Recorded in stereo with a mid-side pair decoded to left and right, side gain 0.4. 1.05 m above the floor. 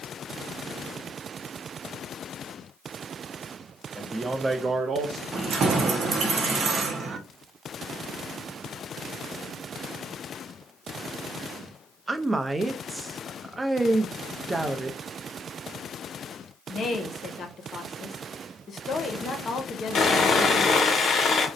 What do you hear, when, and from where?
4.0 s a man speaking: straight ahead, 0.6 m; by 5.2 s 80° right, 0.6 m
5.3 s keys jangling: 60° right, 0.7 m
12.1 s a woman speaking: 25° right, 0.5 m
16.7 s a woman speaking: 55° left, 0.8 m
19.9 s sawing: 50° left, 0.7 m